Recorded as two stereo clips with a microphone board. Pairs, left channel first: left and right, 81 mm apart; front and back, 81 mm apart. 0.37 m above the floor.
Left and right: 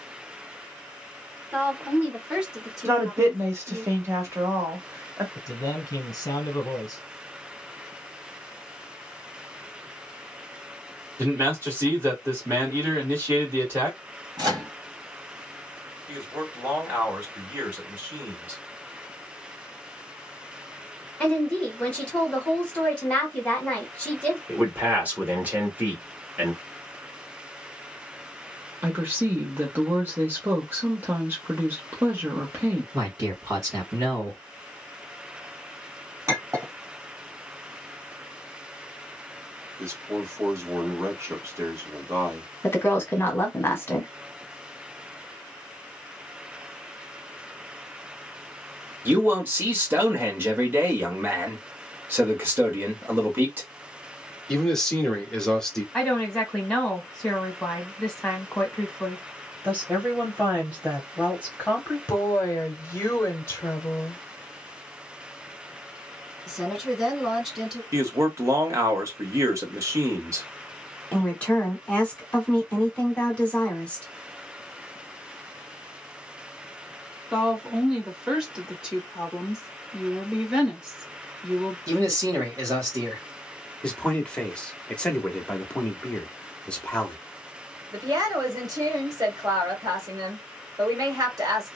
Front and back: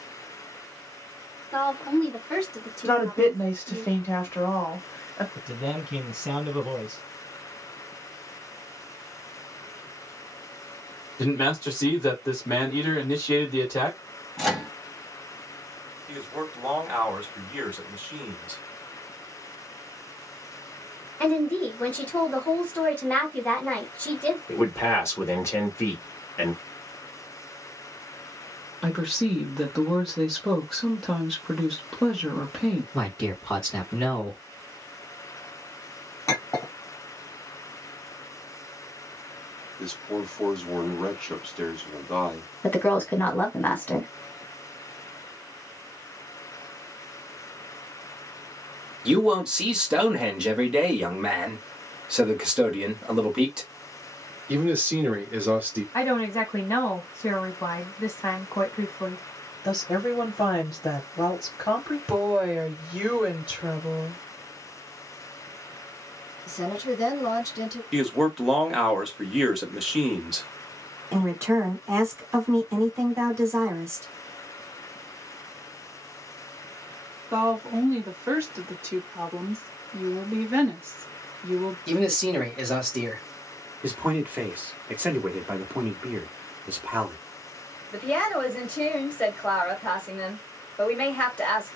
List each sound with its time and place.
1.5 s a woman speaking: 35° right, 1.3 m; by 3.9 s 160° left, 1.3 m
2.9 s a woman speaking: 50° right, 1.1 m
5.3 s a man speaking: 115° left, 1.2 m
11.2 s a man speaking: 45° right, 1.6 m
14.4 s a microwave: 85° right, 1.4 m
16.1 s a man speaking: 140° right, 1.7 m
21.2 s a woman speaking: 40° left, 1.3 m
24.5 s a man speaking: 35° right, 1.3 m
28.8 s a woman speaking: 85° right, 0.9 m
32.9 s a man speaking: 70° right, 1.9 m
36.3 s a clink: 45° right, 1.6 m
39.8 s a man speaking: 75° right, 1.0 m
42.6 s a woman speaking: 50° left, 1.0 m
49.0 s a man speaking: 115° right, 0.9 m
54.5 s a man speaking: 160° left, 1.0 m
55.9 s a woman speaking: 15° left, 1.2 m
59.6 s a woman speaking: 20° right, 1.6 m
62.1 s a woman speaking: 125° left, 1.0 m
66.5 s a woman speaking: 5° right, 1.6 m
67.9 s a man speaking: 95° right, 0.9 m
71.1 s a woman speaking: 155° left, 1.2 m
77.3 s a woman speaking: 165° right, 1.2 m
81.9 s a man speaking: 75° right, 1.7 m
83.8 s a man speaking: 150° left, 0.8 m
87.9 s a woman speaking: 70° right, 1.3 m